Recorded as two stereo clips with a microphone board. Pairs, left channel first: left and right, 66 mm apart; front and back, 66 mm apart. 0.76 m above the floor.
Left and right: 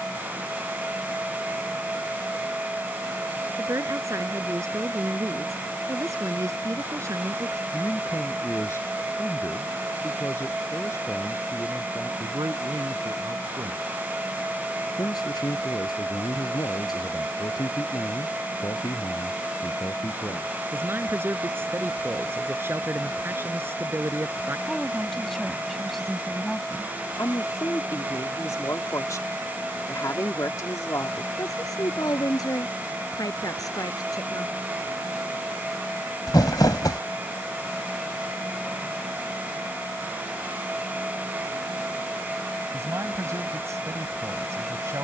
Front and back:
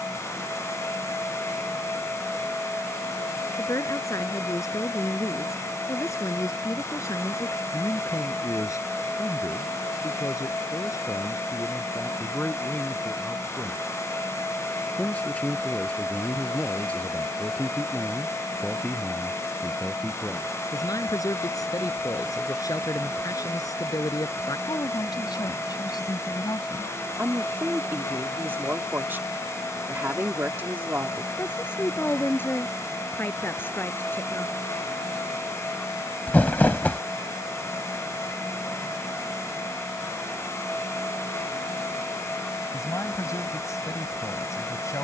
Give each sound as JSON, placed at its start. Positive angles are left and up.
{"t": 3.6, "sound": "a woman speaking", "azimuth_deg": -45}
{"t": 7.7, "sound": "a man speaking", "azimuth_deg": 40}
{"t": 12.2, "sound": "a man speaking", "azimuth_deg": -65}
{"t": 15.0, "sound": "a man speaking", "azimuth_deg": 70}
{"t": 20.7, "sound": "a man speaking", "azimuth_deg": -30}
{"t": 24.7, "sound": "a woman speaking", "azimuth_deg": 5}
{"t": 27.2, "sound": "a woman speaking", "azimuth_deg": 125}
{"t": 31.4, "sound": "a woman speaking", "azimuth_deg": 60}
{"t": 36.3, "sound": "crumpling", "azimuth_deg": 65}
{"t": 42.7, "sound": "a man speaking", "azimuth_deg": -40}